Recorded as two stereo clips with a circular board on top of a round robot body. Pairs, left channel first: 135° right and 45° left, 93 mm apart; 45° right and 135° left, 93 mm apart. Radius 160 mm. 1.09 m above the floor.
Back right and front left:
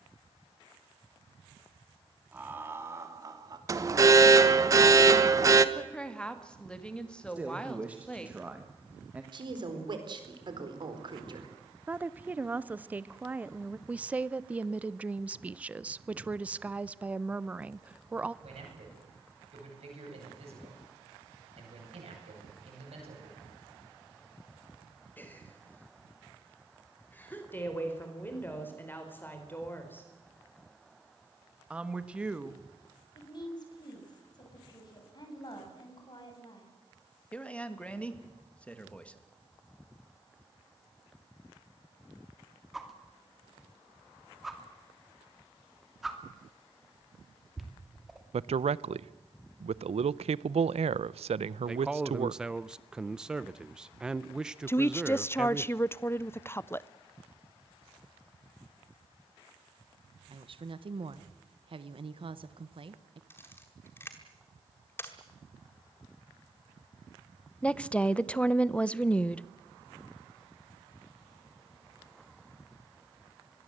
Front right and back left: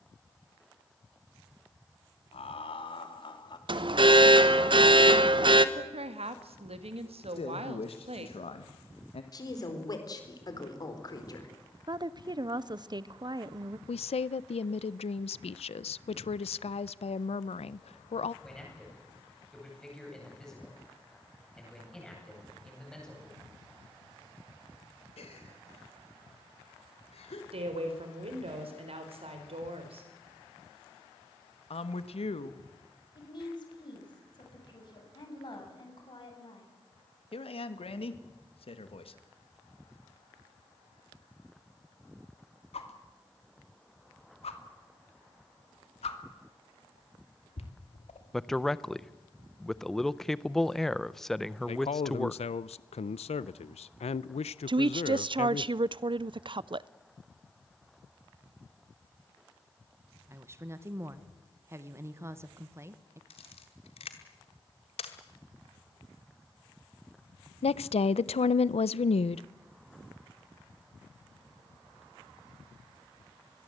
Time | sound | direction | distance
2.3 | laughter | 30° right | 3.5 m
3.7 | an alarm | 100° left | 1.3 m
5.8 | a woman speaking | 145° left | 2.5 m
7.3 | a man speaking | 30° right | 1.5 m
9.3 | a woman speaking | 5° left | 4.5 m
11.9 | a woman speaking | 115° left | 0.9 m
13.9 | a woman speaking | 30° right | 0.6 m
18.4 | a man speaking | 40° left | 9.5 m
25.2 | a gasp | 60° right | 3.5 m
27.5 | a woman speaking | 155° left | 4.5 m
31.7 | a woman speaking | 35° right | 1.6 m
33.1 | a woman speaking | 90° right | 6.5 m
37.3 | a man speaking | 55° right | 2.5 m
42.7 | a whoosh | 40° right | 2.5 m
48.3 | a man speaking | 40° left | 0.6 m
51.7 | a man speaking | 40° right | 0.5 m
54.7 | a woman speaking | 160° left | 0.6 m
60.3 | a woman speaking | 70° left | 1.2 m
63.3 | a camera shutter | 65° right | 0.9 m
67.6 | a woman speaking | 55° right | 0.7 m